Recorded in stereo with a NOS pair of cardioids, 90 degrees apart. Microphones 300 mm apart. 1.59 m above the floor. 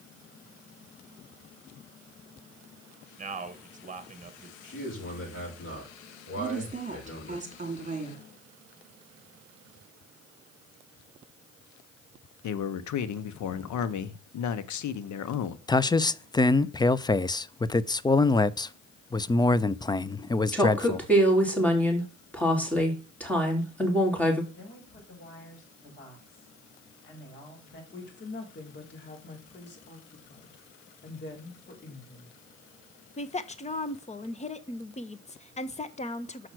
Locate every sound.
3.2 s a man speaking: 25° right, 2.0 m
4.6 s a man speaking: 40° left, 7 m
6.4 s a woman speaking: 25° right, 4 m
12.4 s a man speaking: 70° left, 1.2 m
15.7 s a man speaking: 15° left, 0.5 m
20.5 s a woman speaking: 5° left, 4 m
24.5 s a woman speaking: 40° left, 7.5 m
27.9 s a woman speaking: 35° left, 3.5 m
33.2 s a woman speaking: 25° left, 1.2 m